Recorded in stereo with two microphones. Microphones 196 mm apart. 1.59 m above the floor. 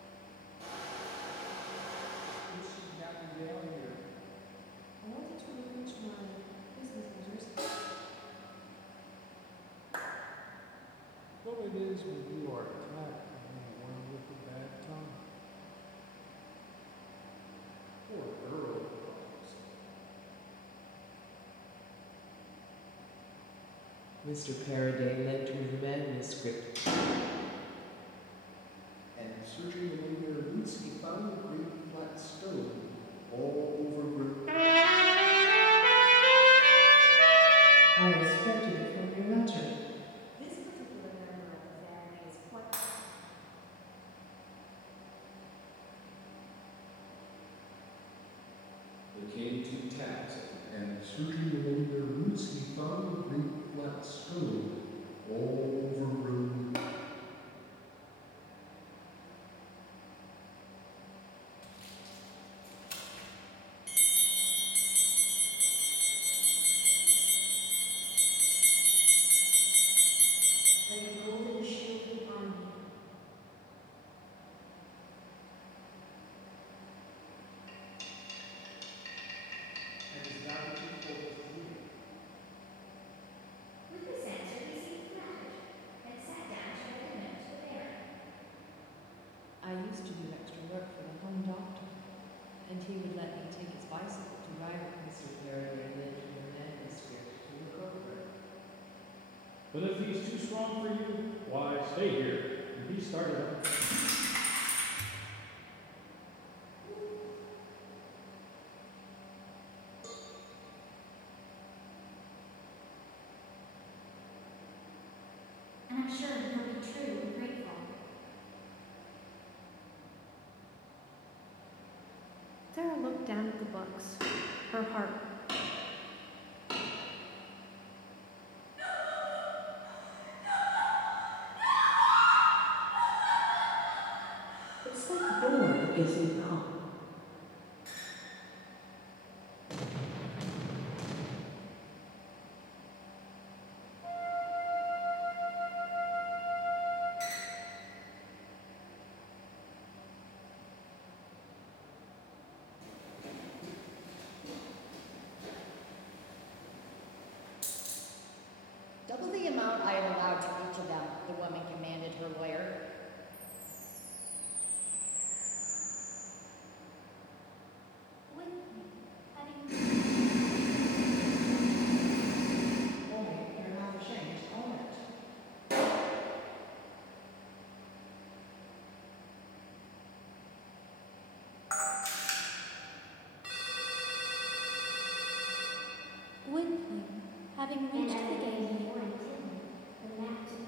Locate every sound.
0.6 s crushing: 30° right (ahead or behind), 1.7 m
2.5 s a woman speaking: 15° right (ahead or behind), 1.5 m
5.0 s a woman speaking: 25° left (ahead or behind), 1.3 m
7.6 s a snare drum: 45° left (ahead or behind), 1.9 m
9.9 s a clap: 25° right (ahead or behind), 1.1 m
11.4 s a man speaking: 25° right (ahead or behind), 0.6 m
18.1 s a man speaking: 65° right (ahead or behind), 0.7 m
24.2 s a woman speaking: 30° left (ahead or behind), 0.5 m
26.8 s a door slam: 35° left (ahead or behind), 1.1 m
29.2 s a man speaking: 35° left (ahead or behind), 1.1 m
34.5 s a trumpet: 40° right (ahead or behind), 0.6 m
38.0 s a woman speaking: 70° left (ahead or behind), 1.4 m
40.4 s a woman speaking: 30° right (ahead or behind), 1.5 m
42.7 s breaking glass: 30° right (ahead or behind), 1.0 m
49.1 s a man speaking: 30° right (ahead or behind), 2 m
50.7 s a man speaking: 85° left, 1.1 m
56.8 s tapping: 45° left (ahead or behind), 0.7 m
61.6 s sawing: 50° left (ahead or behind), 0.9 m
63.9 s a bell: centre (ahead or behind), 0.7 m
70.9 s a woman speaking: 80° right, 2.5 m
77.7 s cutlery clinking: 15° left (ahead or behind), 1.0 m
80.1 s a man speaking: 45° right (ahead or behind), 1.4 m
83.9 s a woman speaking: 55° right (ahead or behind), 1.2 m
89.6 s a woman speaking: 35° right (ahead or behind), 0.9 m
95.0 s a woman speaking: 20° left (ahead or behind), 2.5 m
99.7 s a man speaking: 35° right (ahead or behind), 0.8 m
103.6 s typing on a keyboard: 10° right (ahead or behind), 1.8 m
105.0 s a pop: 65° right (ahead or behind), 0.6 m
106.8 s a piano: 40° left (ahead or behind), 2.5 m
110.0 s a cowbell: 15° right (ahead or behind), 1.0 m
115.9 s a woman speaking: 55° right (ahead or behind), 1.9 m
122.7 s a woman speaking: 5° right (ahead or behind), 0.6 m
124.2 s hammering: 25° right (ahead or behind), 2 m
128.8 s a scream: 75° right (ahead or behind), 2.5 m
134.8 s a woman speaking: 20° right (ahead or behind), 1.1 m
137.8 s a clink: 50° right (ahead or behind), 2 m
139.7 s an explosion: 5° right (ahead or behind), 0.5 m
144.0 s a flute: 30° left (ahead or behind), 1.1 m
147.2 s a clink: 60° left (ahead or behind), 1.6 m
152.8 s footsteps: 30° right (ahead or behind), 1.8 m; by 157.5 s 20° right (ahead or behind), 3 m
157.6 s a dropped coin: 30° right (ahead or behind), 1.2 m
159.1 s a woman speaking: 45° right (ahead or behind), 0.7 m
163.3 s a chime: 70° right (ahead or behind), 2.5 m
168.3 s a woman speaking: 5° left (ahead or behind), 1.6 m
169.7 s boiling: 55° left (ahead or behind), 0.6 m
173.1 s a woman speaking: 25° left (ahead or behind), 1.9 m
175.7 s a pop: 55° right (ahead or behind), 0.9 m
181.7 s a camera shutter: 15° left (ahead or behind), 1.2 m
183.4 s a ringtone: 5° right (ahead or behind), 1.2 m
186.4 s a woman speaking: 25° right (ahead or behind), 0.5 m
187.9 s a woman speaking: 20° right (ahead or behind), 1.0 m